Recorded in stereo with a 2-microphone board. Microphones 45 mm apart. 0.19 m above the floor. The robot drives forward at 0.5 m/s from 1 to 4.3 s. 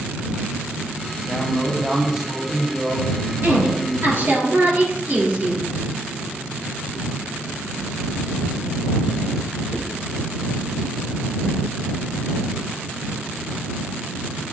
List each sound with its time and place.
1.2 s a man speaking: 10° right (ahead or behind), 1.4 m
3.4 s a woman speaking: 55° right (ahead or behind), 2.5 m; by 5.7 s 50° right (ahead or behind), 3 m
9.7 s writing: 50° right (ahead or behind), 0.7 m